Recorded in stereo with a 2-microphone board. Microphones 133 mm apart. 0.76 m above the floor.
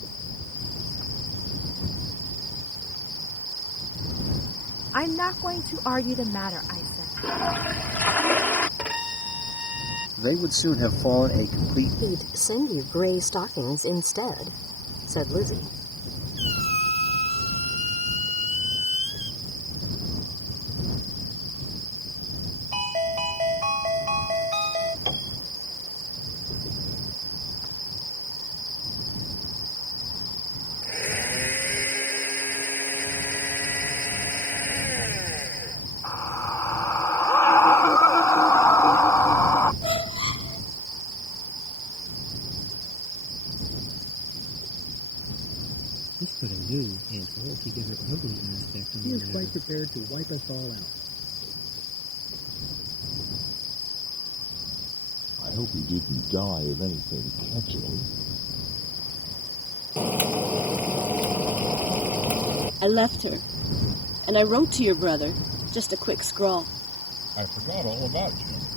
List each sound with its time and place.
4.9 s a woman speaking: 15° left (ahead or behind)
7.2 s a toilet flushing: 10° left (ahead or behind)
8.8 s a violin: 10° right (ahead or behind)
10.2 s a man speaking: 30° left (ahead or behind)
12.0 s a woman speaking: 30° left (ahead or behind)
16.4 s a squeak: 55° left (ahead or behind)
22.7 s a ringtone: 65° right (ahead or behind)
25.1 s a piano: 25° right (ahead or behind)
30.8 s a blender: 15° left (ahead or behind)
36.0 s a scream: 20° left (ahead or behind)
39.8 s a squeak: 45° left (ahead or behind)
46.2 s a man speaking: 70° right (ahead or behind)
49.0 s a man speaking: 70° left (ahead or behind)
55.4 s a man speaking: 35° right (ahead or behind)
60.0 s boiling: 10° right (ahead or behind)
62.8 s a woman speaking: 45° right (ahead or behind)
67.4 s a man speaking: 70° right (ahead or behind)